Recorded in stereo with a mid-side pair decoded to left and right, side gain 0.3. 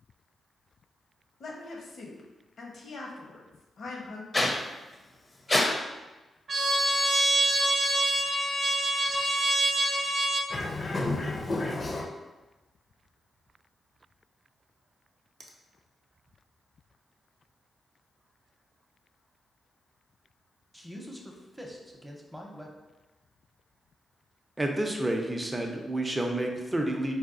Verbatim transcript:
Let me have soup and tea afterwards. I am hungry. She uses her fists against my weapon. At this rate, he said, we shall make thirty leagues.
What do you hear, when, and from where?
1.4 s a woman speaking: 65° left, 0.8 m
4.3 s a whoosh: 30° left, 0.6 m
6.5 s a trumpet: 55° right, 0.8 m
10.5 s a bird: 40° left, 0.5 m
15.4 s a finger snap: 50° right, 0.5 m
20.7 s a man speaking: 10° right, 0.7 m
24.6 s a man speaking: 25° right, 0.5 m